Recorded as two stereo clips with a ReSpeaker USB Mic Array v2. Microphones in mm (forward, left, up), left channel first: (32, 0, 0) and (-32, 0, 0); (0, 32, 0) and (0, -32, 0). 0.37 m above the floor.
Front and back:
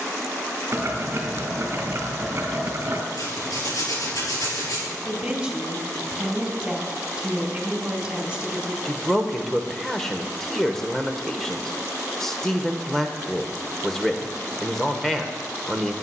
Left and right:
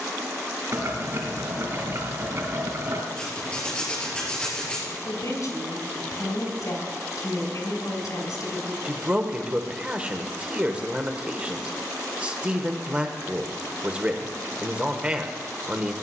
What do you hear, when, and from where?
0.7 s boiling: 130° right, 1.7 m
3.2 s a zipper: 15° left, 4.5 m
4.9 s a woman speaking: 105° left, 3 m
8.8 s a man speaking: 70° right, 0.8 m